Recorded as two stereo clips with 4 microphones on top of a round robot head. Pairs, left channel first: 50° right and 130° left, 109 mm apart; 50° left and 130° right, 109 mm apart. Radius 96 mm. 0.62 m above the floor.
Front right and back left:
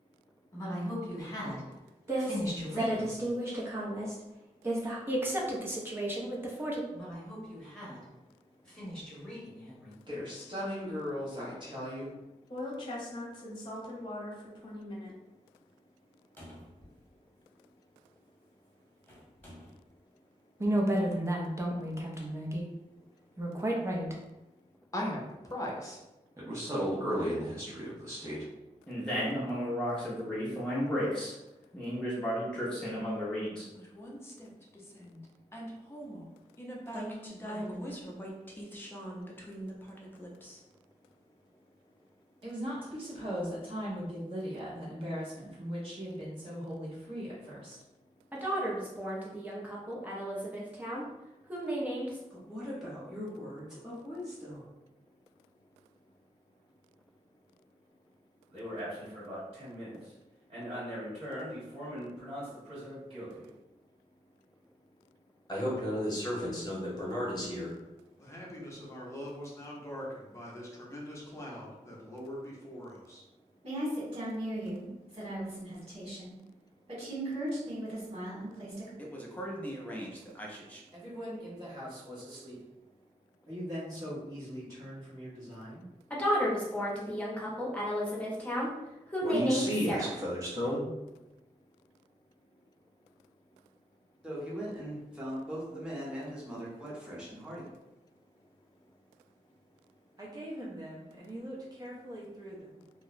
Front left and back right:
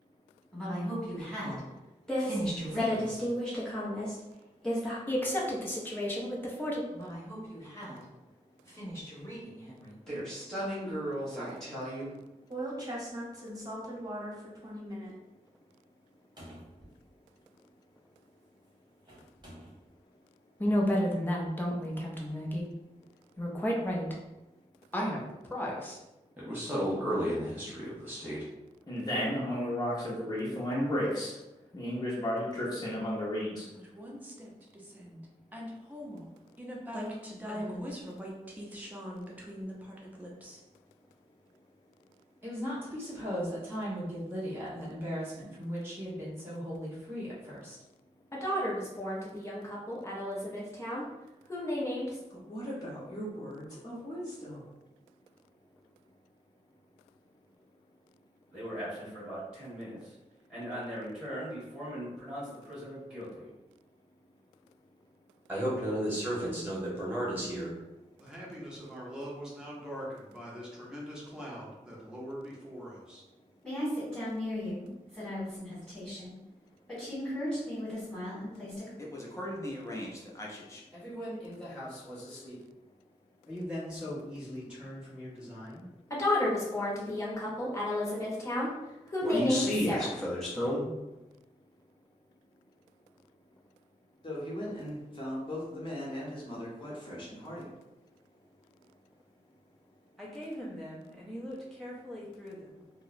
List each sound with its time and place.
0.5 s a woman speaking: 30° right, 1.2 m
2.1 s a woman speaking: 125° left, 0.7 m
5.1 s a woman speaking: 95° left, 0.5 m
6.9 s a woman speaking: 25° left, 1.2 m
10.1 s a woman speaking: 135° left, 1.2 m
12.5 s a woman speaking: 80° right, 0.8 m
16.4 s a cupboard door: 115° right, 1.0 m
20.6 s a woman speaking: 105° left, 0.5 m
24.9 s a woman speaking: 15° right, 0.7 m
26.4 s a man speaking: 170° left, 0.8 m
28.9 s a man speaking: 25° left, 0.7 m
33.8 s a woman speaking: 80° right, 0.6 m
36.9 s a woman speaking: 80° right, 0.6 m
42.4 s a woman speaking: 160° left, 1.2 m
48.3 s a woman speaking: 70° left, 0.5 m
52.3 s a woman speaking: 45° left, 0.9 m
58.5 s a man speaking: 145° left, 1.7 m
65.5 s a man speaking: 70° right, 1.1 m
68.2 s a man speaking: 55° right, 0.7 m
73.6 s a woman speaking: 135° left, 1.7 m
79.0 s a man speaking: 15° left, 0.6 m
80.9 s a man speaking: 130° left, 1.4 m
83.5 s a man speaking: 155° left, 1.3 m
86.1 s a woman speaking: 20° left, 0.8 m
89.2 s a man speaking: 130° left, 0.9 m
94.2 s a man speaking: 50° left, 0.9 m
100.2 s a woman speaking: 135° left, 0.7 m